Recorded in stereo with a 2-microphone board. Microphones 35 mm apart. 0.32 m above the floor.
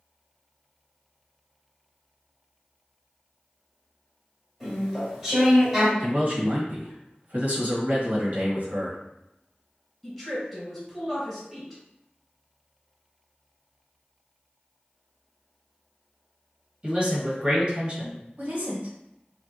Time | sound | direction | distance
4.6 | chewing | 10° right (ahead or behind) | 1.5 m
6.0 | a man speaking | 50° right (ahead or behind) | 1.3 m
10.0 | a woman speaking | centre (ahead or behind) | 2.0 m
16.8 | a man speaking | 35° right (ahead or behind) | 1.4 m
18.4 | a woman speaking | 50° right (ahead or behind) | 1.5 m